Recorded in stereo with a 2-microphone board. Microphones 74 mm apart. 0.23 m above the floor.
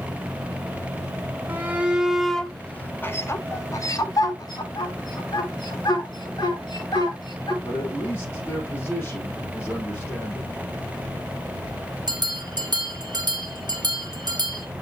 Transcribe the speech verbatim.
But at least their position is understandable.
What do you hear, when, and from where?
1.5 s a shout: 25° right (ahead or behind), 1.0 m; by 7.5 s 70° left (ahead or behind), 3.5 m
7.6 s a man speaking: 25° left (ahead or behind), 7 m
12.1 s a bell: 65° right (ahead or behind), 1.5 m